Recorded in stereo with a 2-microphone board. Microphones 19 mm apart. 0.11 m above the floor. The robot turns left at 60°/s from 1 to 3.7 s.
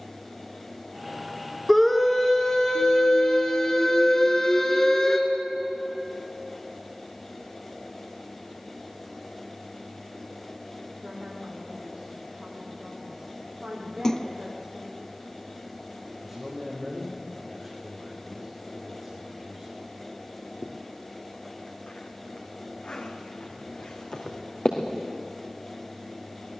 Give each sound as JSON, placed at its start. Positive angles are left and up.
{"t": 1.7, "sound": "a scream", "side_deg": 0, "distance_m": 1.6}
{"t": 11.0, "sound": "a woman speaking", "side_deg": -40, "distance_m": 8.5}
{"t": 14.0, "sound": "a splash", "side_deg": 20, "distance_m": 0.5}
{"t": 16.2, "sound": "a man speaking", "side_deg": -10, "distance_m": 7.5}
{"t": 20.6, "sound": "a zipper", "side_deg": 50, "distance_m": 3.0}